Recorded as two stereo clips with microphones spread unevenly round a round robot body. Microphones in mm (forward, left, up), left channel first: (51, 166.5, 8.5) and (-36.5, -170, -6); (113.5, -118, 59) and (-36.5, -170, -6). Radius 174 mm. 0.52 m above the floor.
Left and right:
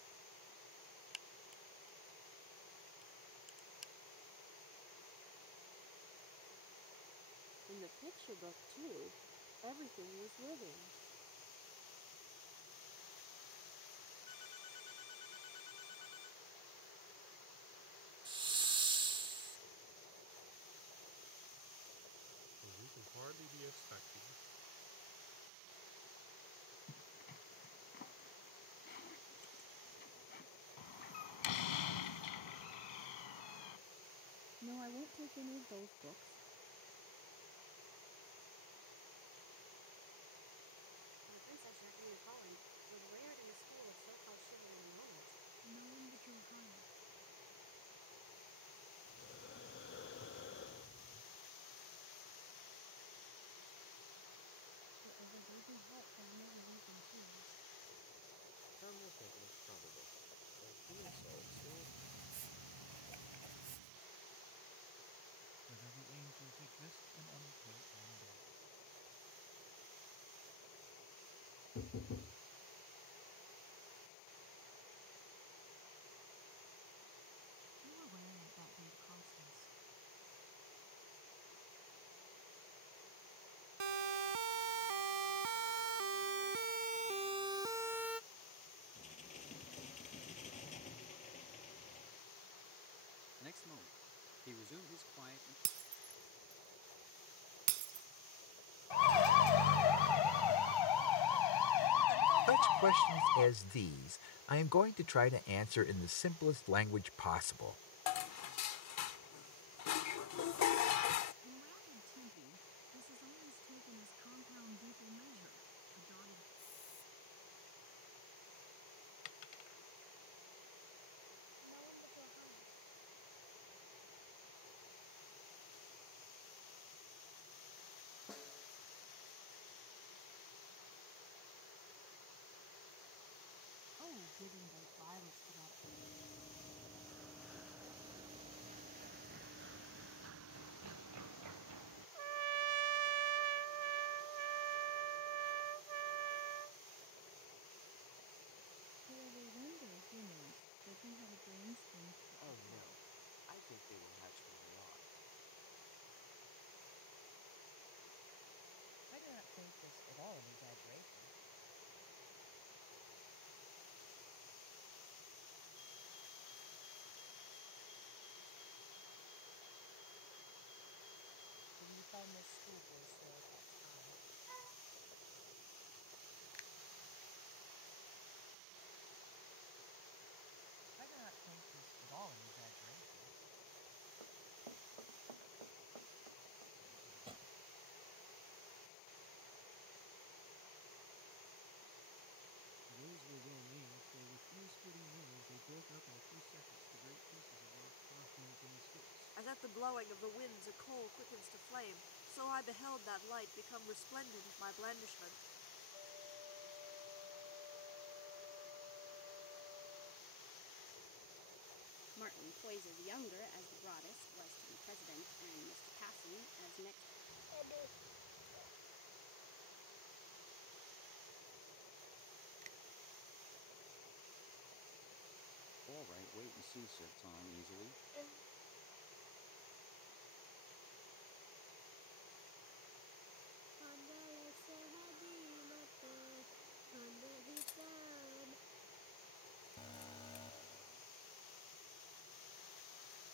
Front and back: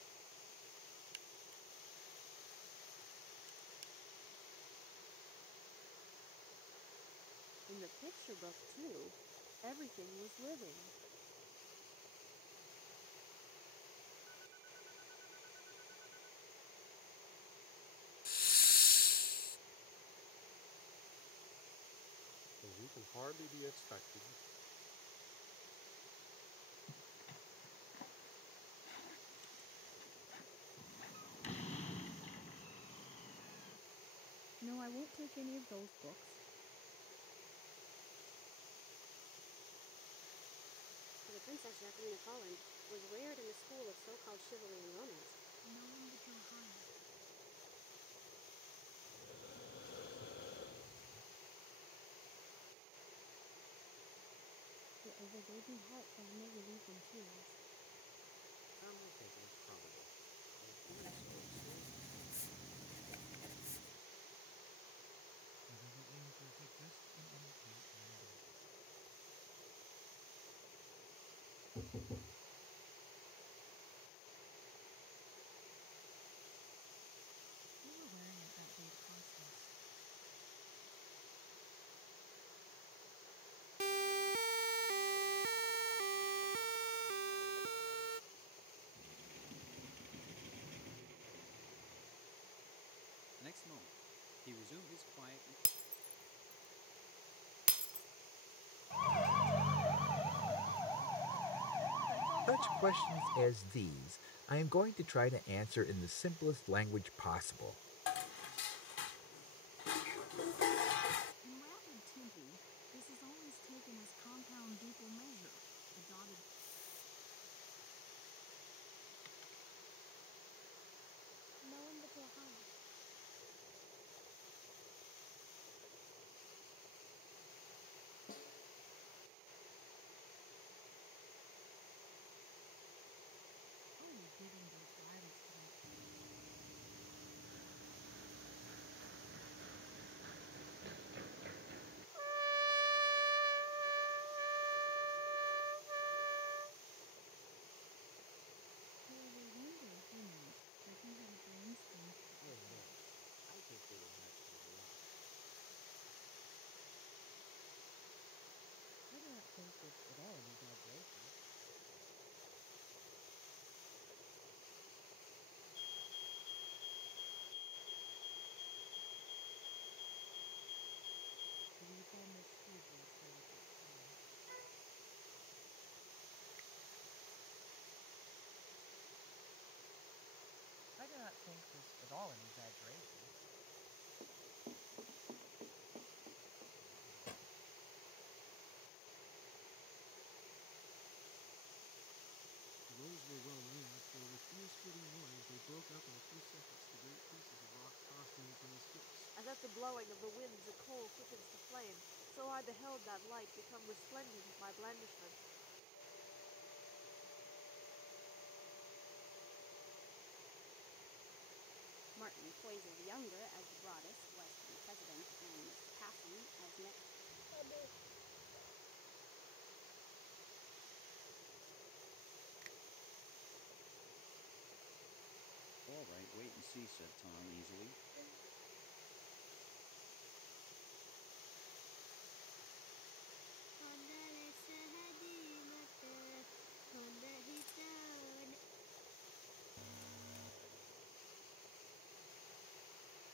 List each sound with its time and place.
1.1 s a crack: 165° left
7.7 s a woman speaking: 175° right
14.3 s a phone ringing: 115° left
18.2 s a hiss: 30° right
22.6 s a man speaking: 60° right
26.9 s a zipper: 10° left
30.8 s a door slam: 95° left
34.6 s a woman speaking: 160° right
41.3 s a woman speaking: 80° right
45.6 s a woman speaking: 170° right
49.1 s breathing: 15° left
55.0 s a woman speaking: 80° right
58.8 s a man speaking: 15° left
60.9 s writing: 85° right
65.7 s a man speaking: 170° left
71.8 s knocking: 120° left
77.8 s a woman speaking: 150° right
83.8 s a siren: 120° right; by 88.2 s 170° left
89.0 s dishes clattering: 145° left
93.4 s a man speaking: 170° left
95.7 s breaking glass: 65° right
98.9 s a siren: 85° left; by 103.5 s 110° left
102.5 s a man speaking: 50° left
108.1 s dishes clattering: 30° left
111.4 s a woman speaking: 50° right
116.6 s a hiss: straight ahead
119.2 s a dropped coin: 55° left
121.6 s a woman speaking: 90° right
128.3 s a snare drum: 15° right
134.0 s a woman speaking: 175° left
135.8 s running footsteps: 145° left; by 142.1 s 145° right
142.2 s a trumpet: 100° right
149.1 s a woman speaking: 175° right
152.4 s a man speaking: 80° left
159.1 s a man speaking: 95° left
165.8 s a fire alarm: 25° left
171.8 s a woman speaking: 85° left
174.5 s a flute: 145° right
176.5 s a finger snap: 125° left
181.0 s a man speaking: 85° right
184.2 s running footsteps: 115° right
186.8 s a drawer: 30° right
192.9 s a man speaking: 40° right
199.4 s a woman speaking: 120° left
205.9 s a flute: 50° left
212.2 s a woman speaking: 125° left
217.3 s a child speaking: 40° left
222.6 s a finger snap: 175° right
225.9 s a man speaking: 10° left
228.1 s a violin: 165° left
233.8 s singing: 25° right
237.6 s a camera shutter: 30° left
239.8 s an alarm: 150° left